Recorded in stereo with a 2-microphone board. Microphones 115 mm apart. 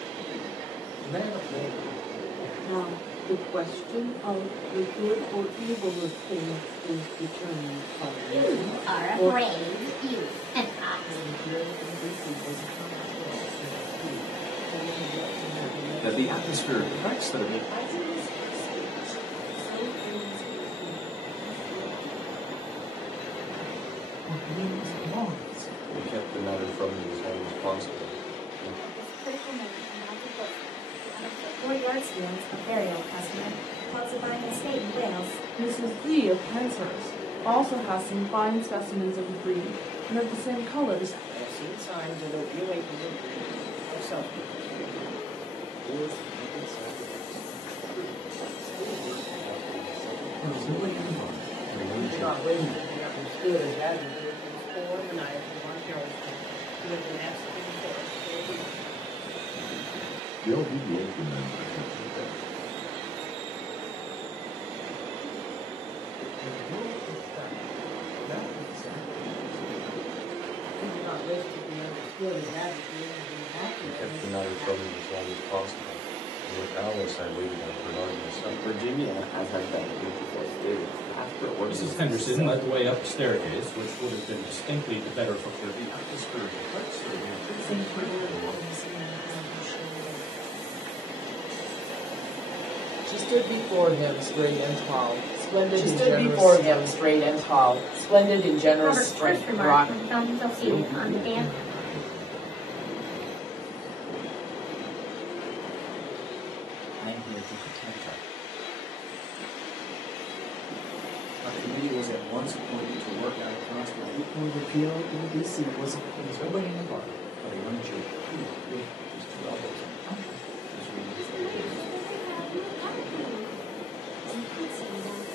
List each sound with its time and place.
1.0 s a man speaking: 40° left (ahead or behind), 1.9 m
2.6 s a woman speaking: 25° left (ahead or behind), 1.6 m
8.3 s a woman speaking: 5° right (ahead or behind), 0.9 m
11.1 s a woman speaking: 35° left (ahead or behind), 1.0 m
16.0 s a man speaking: 30° left (ahead or behind), 0.7 m
17.7 s a woman speaking: 35° left (ahead or behind), 1.6 m
24.3 s a man speaking: 15° right (ahead or behind), 1.1 m
25.9 s a man speaking: 5° right (ahead or behind), 0.9 m
28.8 s a woman speaking: 15° left (ahead or behind), 1.8 m
31.6 s a woman speaking: 45° left (ahead or behind), 2 m
35.6 s a woman speaking: 10° right (ahead or behind), 0.8 m
41.3 s a man speaking: 10° right (ahead or behind), 0.9 m
45.8 s a man speaking: 30° left (ahead or behind), 1.7 m
50.4 s a man speaking: 50° left (ahead or behind), 2 m
52.0 s a man speaking: 10° left (ahead or behind), 2 m
54.4 s a man speaking: 5° right (ahead or behind), 1.0 m
60.4 s a man speaking: 35° left (ahead or behind), 0.7 m
66.4 s a man speaking: 25° right (ahead or behind), 0.7 m
70.8 s a man speaking: 15° right (ahead or behind), 1.5 m
73.8 s a man speaking: 15° left (ahead or behind), 2.5 m
78.6 s a man speaking: 55° left (ahead or behind), 0.8 m
81.7 s a man speaking: 5° left (ahead or behind), 1.1 m
85.6 s a man speaking: 25° left (ahead or behind), 1.1 m
87.6 s a woman speaking: 40° left (ahead or behind), 1.5 m
93.1 s a woman speaking: 40° right (ahead or behind), 0.6 m
95.8 s a woman speaking: 15° left (ahead or behind), 2.5 m
98.8 s a woman speaking: 5° right (ahead or behind), 1.6 m
100.6 s a man speaking: 25° right (ahead or behind), 0.6 m
107.0 s a man speaking: 30° left (ahead or behind), 0.7 m
111.4 s a man speaking: 45° right (ahead or behind), 0.9 m
114.3 s a woman speaking: 30° left (ahead or behind), 0.5 m
116.1 s a man speaking: 10° left (ahead or behind), 1.6 m
121.1 s a woman speaking: 25° right (ahead or behind), 1.0 m
124.2 s a woman speaking: 20° left (ahead or behind), 2.0 m